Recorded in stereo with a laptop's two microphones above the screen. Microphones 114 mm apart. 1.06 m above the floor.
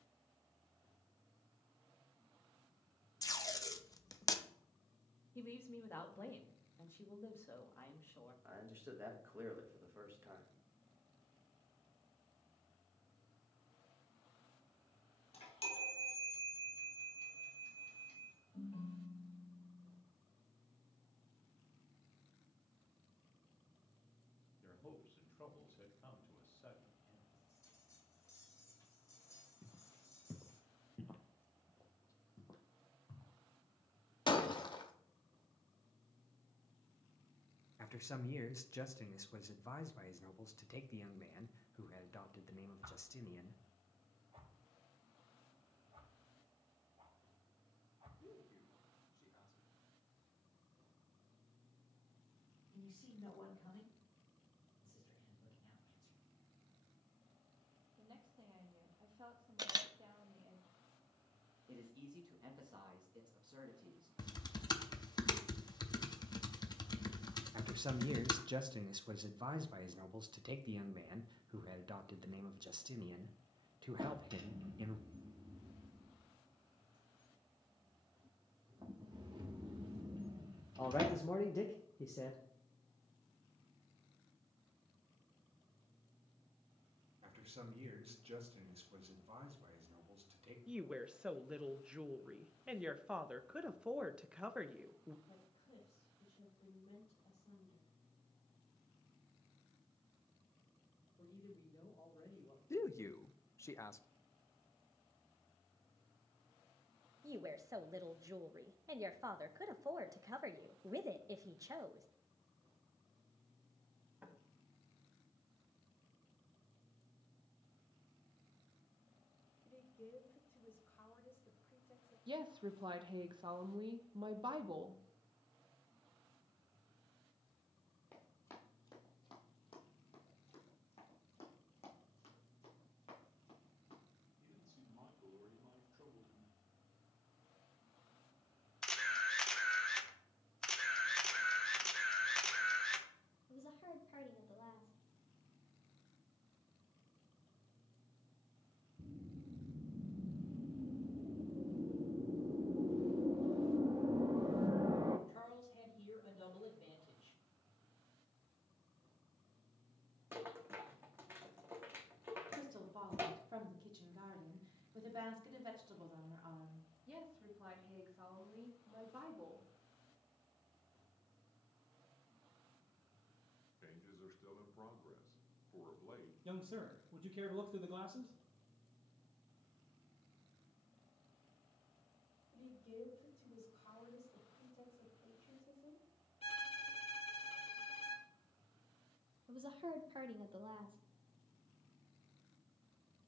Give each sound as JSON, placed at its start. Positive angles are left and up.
{"t": 3.2, "sound": "tape being pulled", "side_deg": 35, "distance_m": 0.7}
{"t": 5.3, "sound": "a woman speaking", "side_deg": 25, "distance_m": 1.5}
{"t": 8.4, "sound": "a man speaking", "side_deg": -20, "distance_m": 1.2}
{"t": 15.3, "sound": "a chime", "side_deg": 70, "distance_m": 1.8}
{"t": 18.5, "sound": "a ringtone", "side_deg": 85, "distance_m": 3.5}
{"t": 24.6, "sound": "a man speaking", "side_deg": 20, "distance_m": 1.4}
{"t": 27.3, "sound": "a bell", "side_deg": 35, "distance_m": 3.0}
{"t": 29.6, "sound": "footsteps", "side_deg": -30, "distance_m": 1.2}
{"t": 34.3, "sound": "breaking glass", "side_deg": 45, "distance_m": 0.8}
{"t": 37.8, "sound": "a man speaking", "side_deg": 30, "distance_m": 0.6}
{"t": 42.8, "sound": "a whoosh", "side_deg": -60, "distance_m": 1.5}
{"t": 48.2, "sound": "a man speaking", "side_deg": 35, "distance_m": 2.5}
{"t": 52.7, "sound": "a man speaking", "side_deg": 45, "distance_m": 2.0}
{"t": 58.0, "sound": "a woman speaking", "side_deg": -45, "distance_m": 1.5}
{"t": 59.6, "sound": "a camera shutter", "side_deg": -40, "distance_m": 0.6}
{"t": 61.7, "sound": "a man speaking", "side_deg": -40, "distance_m": 0.9}
{"t": 64.2, "sound": "typing on a keyboard", "side_deg": 40, "distance_m": 0.5}
{"t": 67.5, "sound": "a man speaking", "side_deg": -45, "distance_m": 0.6}
{"t": 74.0, "sound": "a drawer", "side_deg": -45, "distance_m": 1.2}
{"t": 80.8, "sound": "a man speaking", "side_deg": 30, "distance_m": 1.0}
{"t": 87.2, "sound": "a man speaking", "side_deg": -70, "distance_m": 1.7}
{"t": 90.7, "sound": "a woman speaking", "side_deg": -10, "distance_m": 0.6}
{"t": 95.3, "sound": "a woman speaking", "side_deg": 85, "distance_m": 4.5}
{"t": 101.2, "sound": "a man speaking", "side_deg": 40, "distance_m": 3.5}
{"t": 102.7, "sound": "a man speaking", "side_deg": 25, "distance_m": 0.5}
{"t": 107.2, "sound": "a woman speaking", "side_deg": -30, "distance_m": 0.8}
{"t": 114.2, "sound": "knocking", "side_deg": -15, "distance_m": 1.6}
{"t": 119.7, "sound": "a woman speaking", "side_deg": 20, "distance_m": 0.9}
{"t": 122.3, "sound": "a woman speaking", "side_deg": -45, "distance_m": 0.7}
{"t": 128.1, "sound": "running footsteps", "side_deg": 15, "distance_m": 1.7}
{"t": 134.4, "sound": "a man speaking", "side_deg": -45, "distance_m": 2.0}
{"t": 138.8, "sound": "a camera shutter", "side_deg": 10, "distance_m": 0.7}
{"t": 143.5, "sound": "a woman speaking", "side_deg": 65, "distance_m": 1.7}
{"t": 149.0, "sound": "a whoosh", "side_deg": -40, "distance_m": 0.7}
{"t": 155.3, "sound": "a man speaking", "side_deg": 85, "distance_m": 4.0}
{"t": 160.3, "sound": "a rattle", "side_deg": -20, "distance_m": 1.4}
{"t": 162.6, "sound": "a woman speaking", "side_deg": -45, "distance_m": 2.5}
{"t": 167.1, "sound": "a woman speaking", "side_deg": -15, "distance_m": 1.3}
{"t": 173.8, "sound": "a man speaking", "side_deg": 30, "distance_m": 1.0}
{"t": 176.4, "sound": "a man speaking", "side_deg": -55, "distance_m": 0.7}
{"t": 182.5, "sound": "a woman speaking", "side_deg": 80, "distance_m": 4.5}
{"t": 186.4, "sound": "a violin", "side_deg": 70, "distance_m": 0.9}
{"t": 189.5, "sound": "a woman speaking", "side_deg": -50, "distance_m": 0.7}